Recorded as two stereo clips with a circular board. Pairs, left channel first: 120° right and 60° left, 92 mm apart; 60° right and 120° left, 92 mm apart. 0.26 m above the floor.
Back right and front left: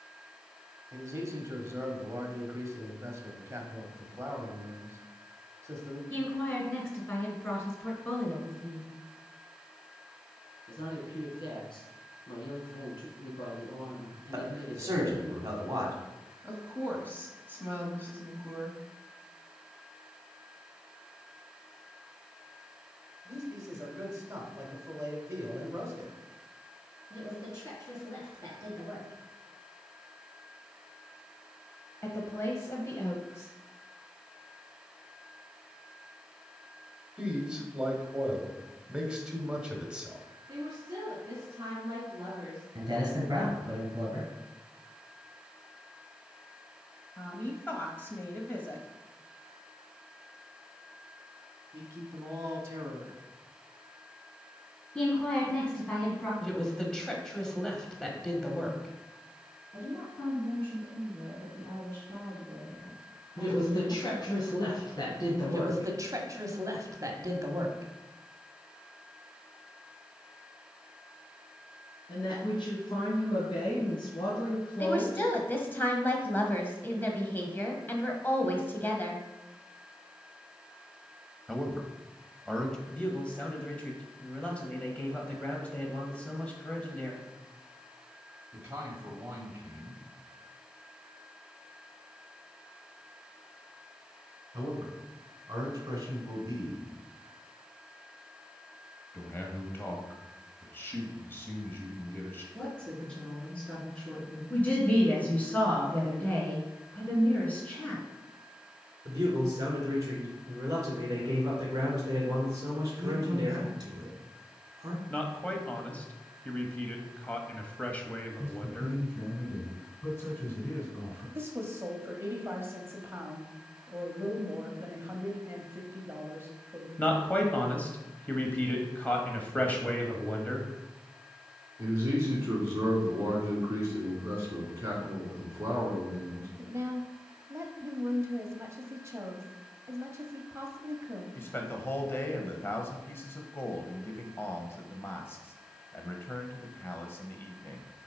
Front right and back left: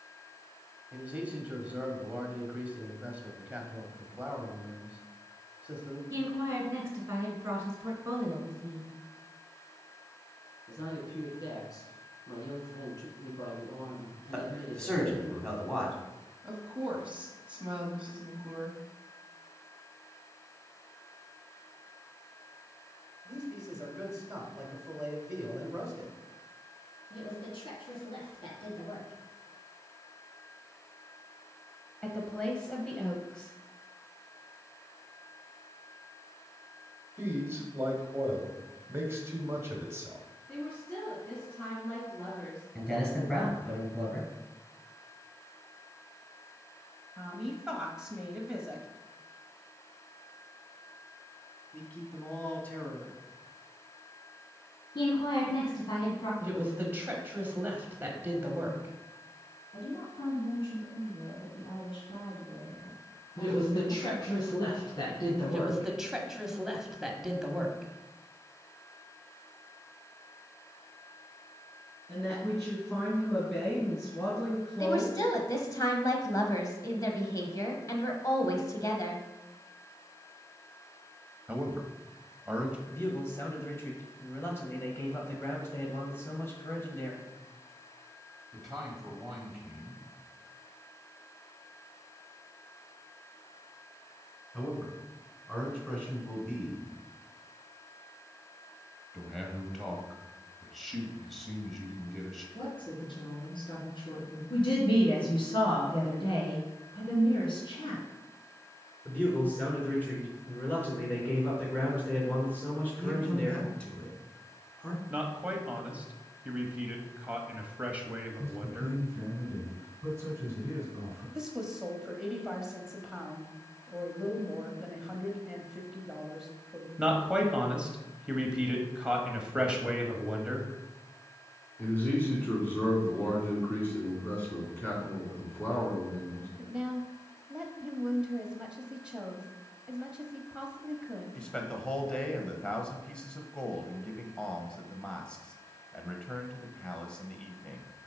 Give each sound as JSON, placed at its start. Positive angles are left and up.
{"t": 0.9, "sound": "a man speaking", "azimuth_deg": 65, "distance_m": 1.3}
{"t": 6.1, "sound": "a woman speaking", "azimuth_deg": 175, "distance_m": 2.5}
{"t": 10.7, "sound": "a woman speaking", "azimuth_deg": -100, "distance_m": 2.5}
{"t": 14.3, "sound": "a man speaking", "azimuth_deg": 15, "distance_m": 2.0}
{"t": 16.4, "sound": "a woman speaking", "azimuth_deg": -175, "distance_m": 1.5}
{"t": 23.2, "sound": "a man speaking", "azimuth_deg": 55, "distance_m": 1.7}
{"t": 27.1, "sound": "a woman speaking", "azimuth_deg": -65, "distance_m": 3.0}
{"t": 32.0, "sound": "a woman speaking", "azimuth_deg": -130, "distance_m": 1.0}
{"t": 37.2, "sound": "a man speaking", "azimuth_deg": 130, "distance_m": 1.4}
{"t": 40.5, "sound": "a woman speaking", "azimuth_deg": 10, "distance_m": 2.5}
{"t": 42.8, "sound": "a man speaking", "azimuth_deg": 20, "distance_m": 4.0}
{"t": 47.2, "sound": "a woman speaking", "azimuth_deg": -165, "distance_m": 1.2}
{"t": 51.7, "sound": "a man speaking", "azimuth_deg": 10, "distance_m": 1.7}
{"t": 55.0, "sound": "a woman speaking", "azimuth_deg": -45, "distance_m": 1.7}
{"t": 56.4, "sound": "a woman speaking", "azimuth_deg": 160, "distance_m": 1.6}
{"t": 59.7, "sound": "a woman speaking", "azimuth_deg": -60, "distance_m": 3.0}
{"t": 63.4, "sound": "a woman speaking", "azimuth_deg": -95, "distance_m": 2.5}
{"t": 65.5, "sound": "a woman speaking", "azimuth_deg": 35, "distance_m": 1.4}
{"t": 72.1, "sound": "a woman speaking", "azimuth_deg": -130, "distance_m": 2.5}
{"t": 74.8, "sound": "a woman speaking", "azimuth_deg": -65, "distance_m": 1.3}
{"t": 81.5, "sound": "a man speaking", "azimuth_deg": 165, "distance_m": 1.0}
{"t": 82.9, "sound": "a man speaking", "azimuth_deg": -65, "distance_m": 1.7}
{"t": 88.5, "sound": "a man speaking", "azimuth_deg": 25, "distance_m": 1.7}
{"t": 94.5, "sound": "a man speaking", "azimuth_deg": 15, "distance_m": 3.5}
{"t": 99.1, "sound": "a man speaking", "azimuth_deg": -150, "distance_m": 1.7}
{"t": 102.5, "sound": "a woman speaking", "azimuth_deg": -45, "distance_m": 3.5}
{"t": 104.5, "sound": "a woman speaking", "azimuth_deg": -50, "distance_m": 3.0}
{"t": 109.0, "sound": "a man speaking", "azimuth_deg": 10, "distance_m": 4.0}
{"t": 113.0, "sound": "a man speaking", "azimuth_deg": 15, "distance_m": 2.0}
{"t": 115.1, "sound": "a man speaking", "azimuth_deg": 180, "distance_m": 1.2}
{"t": 118.4, "sound": "a man speaking", "azimuth_deg": 175, "distance_m": 3.0}
{"t": 121.3, "sound": "a woman speaking", "azimuth_deg": 45, "distance_m": 1.2}
{"t": 127.0, "sound": "a man speaking", "azimuth_deg": -175, "distance_m": 1.3}
{"t": 131.8, "sound": "a man speaking", "azimuth_deg": 5, "distance_m": 3.0}
{"t": 136.6, "sound": "a woman speaking", "azimuth_deg": 50, "distance_m": 1.2}
{"t": 141.3, "sound": "a man speaking", "azimuth_deg": -125, "distance_m": 0.9}